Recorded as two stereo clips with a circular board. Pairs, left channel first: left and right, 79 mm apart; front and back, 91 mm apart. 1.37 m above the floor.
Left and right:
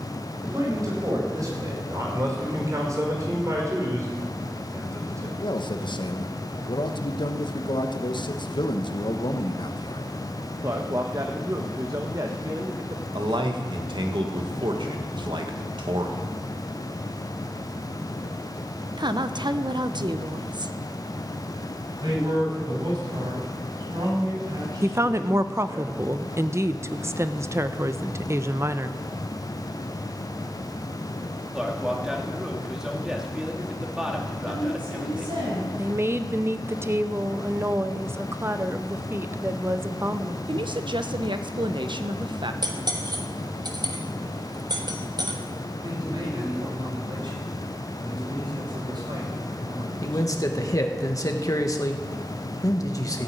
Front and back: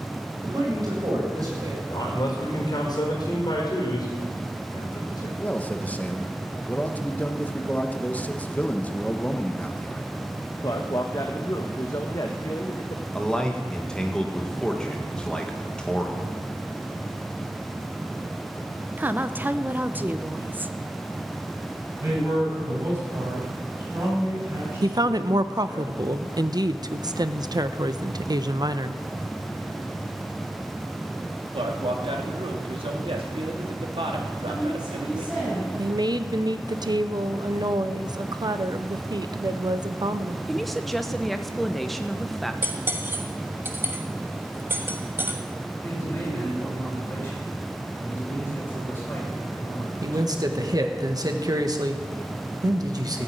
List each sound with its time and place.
0.4 s a man speaking: 130° right, 8 m
1.8 s a man speaking: 40° right, 5 m
5.4 s a man speaking: 75° left, 1.2 m
10.6 s a man speaking: 45° right, 1.0 m
13.2 s a man speaking: 80° right, 1.9 m
19.0 s a woman speaking: 110° right, 0.7 m
22.0 s a man speaking: 115° right, 7.5 m
24.8 s a woman speaking: 140° right, 0.7 m
31.5 s a man speaking: 170° right, 2.5 m
34.5 s a woman speaking: 100° right, 8.5 m
35.8 s a woman speaking: 145° right, 0.8 m
40.5 s a woman speaking: 90° right, 1.1 m
42.6 s cutlery clinking: 115° right, 1.3 m
45.8 s a man speaking: 70° right, 6.5 m
50.0 s a man speaking: 135° left, 1.6 m